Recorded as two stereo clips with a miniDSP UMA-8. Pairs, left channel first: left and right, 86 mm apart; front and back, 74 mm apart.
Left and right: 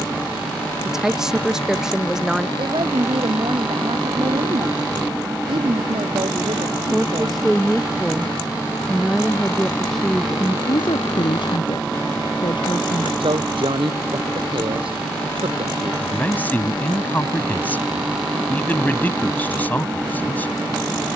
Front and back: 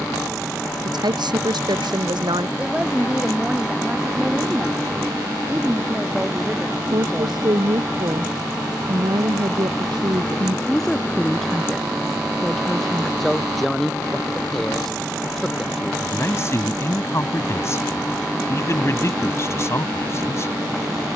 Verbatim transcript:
The type superscription was non- It was indeed a morning that met with no end. Even before Golden River was Both were still youthful, and neither had yet received an other pretty trinket, said Percy. So Johnny plucked the pears and took them to her. They seemed incomprehensible, even ridiculous to some persons.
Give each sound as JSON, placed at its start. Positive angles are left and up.
{"t": 0.8, "sound": "a woman speaking", "azimuth_deg": -175}
{"t": 2.6, "sound": "a woman speaking", "azimuth_deg": -105}
{"t": 6.9, "sound": "a woman speaking", "azimuth_deg": 175}
{"t": 10.7, "sound": "a woman speaking", "azimuth_deg": 85}
{"t": 13.2, "sound": "a man speaking", "azimuth_deg": -85}
{"t": 16.0, "sound": "a man speaking", "azimuth_deg": 25}